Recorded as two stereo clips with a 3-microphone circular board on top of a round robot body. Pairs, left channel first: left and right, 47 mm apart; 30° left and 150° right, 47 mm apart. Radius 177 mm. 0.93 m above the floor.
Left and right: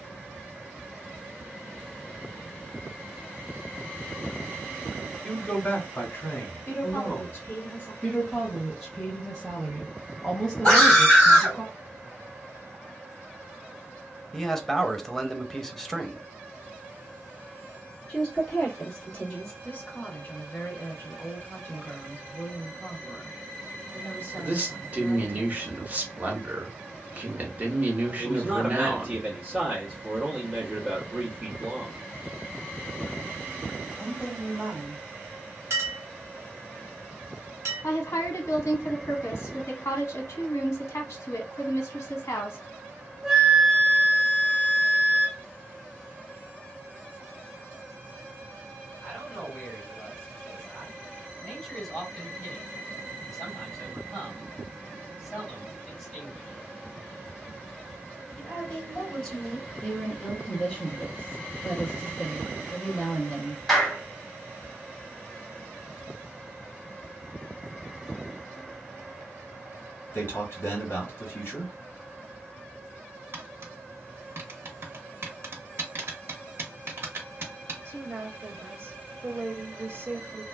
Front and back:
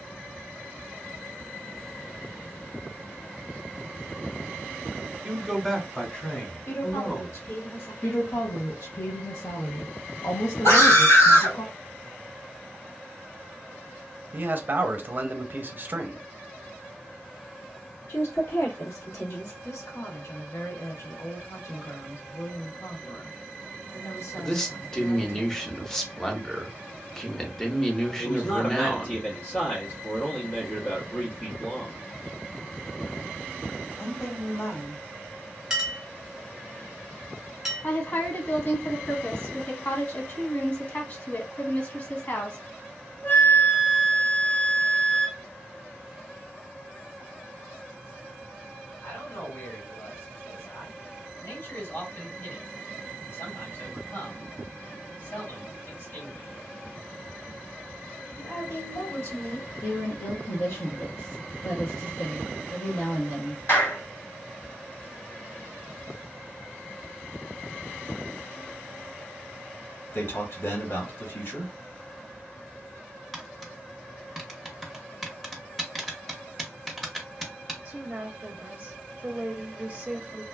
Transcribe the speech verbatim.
You would go back by train. Peter College paid her salary. Peter College paid her salary. Almost the which never caught. He asked Bowers to lend him a piece of string. She was prepared for this contingency. This cottage on the very edge of the old hunting grounds of William the Conqueror. This diminution of splendor became a diminution of renown. It was not a manatee of any size, for it only measured about three feet long. Don't get me mine. I have hired a building for the purpose, with a cottage of two rooms attached to it for the mistress's house. I don't know where he was, says I. Nature is often pitted, and sometimes overcome, seldom extinguished. Are they what were to me? They were in ill-conditioned books, that is to say, every now and then. They talked then about the future? Soon afterwards, the lady was safely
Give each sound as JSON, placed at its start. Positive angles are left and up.
{"t": 5.2, "sound": "a man speaking", "azimuth_deg": 155, "distance_m": 0.9}
{"t": 6.7, "sound": "a woman speaking", "azimuth_deg": 45, "distance_m": 1.6}
{"t": 8.0, "sound": "a woman speaking", "azimuth_deg": 5, "distance_m": 0.6}
{"t": 10.6, "sound": "a scream", "azimuth_deg": 20, "distance_m": 2.0}
{"t": 14.3, "sound": "a man speaking", "azimuth_deg": 170, "distance_m": 0.8}
{"t": 18.1, "sound": "a woman speaking", "azimuth_deg": 25, "distance_m": 1.5}
{"t": 19.6, "sound": "a woman speaking", "azimuth_deg": 35, "distance_m": 1.0}
{"t": 24.4, "sound": "a man speaking", "azimuth_deg": -45, "distance_m": 1.1}
{"t": 28.2, "sound": "a man speaking", "azimuth_deg": -5, "distance_m": 1.0}
{"t": 34.0, "sound": "a woman speaking", "azimuth_deg": 15, "distance_m": 2.0}
{"t": 35.7, "sound": "a clink", "azimuth_deg": -70, "distance_m": 0.9}
{"t": 37.8, "sound": "a woman speaking", "azimuth_deg": 80, "distance_m": 1.0}
{"t": 43.2, "sound": "a flute", "azimuth_deg": -10, "distance_m": 1.5}
{"t": 49.0, "sound": "a man speaking", "azimuth_deg": 15, "distance_m": 2.0}
{"t": 51.4, "sound": "a man speaking", "azimuth_deg": 15, "distance_m": 2.0}
{"t": 58.4, "sound": "a woman speaking", "azimuth_deg": 15, "distance_m": 2.0}
{"t": 59.8, "sound": "a woman speaking", "azimuth_deg": 20, "distance_m": 0.9}
{"t": 63.7, "sound": "a clap", "azimuth_deg": 5, "distance_m": 1.8}
{"t": 70.1, "sound": "a man speaking", "azimuth_deg": 55, "distance_m": 1.9}
{"t": 73.3, "sound": "tapping", "azimuth_deg": -55, "distance_m": 1.0}
{"t": 77.8, "sound": "a woman speaking", "azimuth_deg": -95, "distance_m": 0.7}